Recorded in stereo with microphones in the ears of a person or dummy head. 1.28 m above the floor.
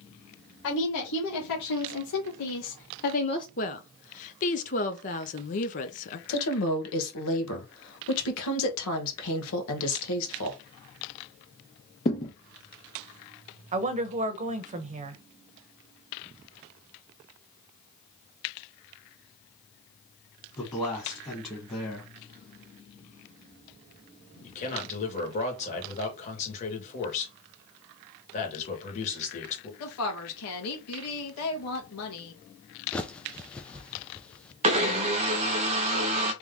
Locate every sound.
0.6 s a woman speaking: 70° left (ahead or behind), 2.0 m; by 3.5 s 20° left (ahead or behind), 0.6 m
3.6 s a woman speaking: 35° left (ahead or behind), 0.6 m
6.3 s a woman speaking: 70° left (ahead or behind), 1.5 m
12.1 s a thud: 15° left (ahead or behind), 0.5 m
13.7 s a woman speaking: 40° right (ahead or behind), 0.7 m
20.6 s a man speaking: 15° left (ahead or behind), 1.3 m
24.4 s a man speaking: 40° left (ahead or behind), 1.8 m
29.8 s a woman speaking: 75° left (ahead or behind), 1.8 m
32.9 s a bird: 10° left (ahead or behind), 0.5 m
34.6 s a blender: 35° right (ahead or behind), 0.8 m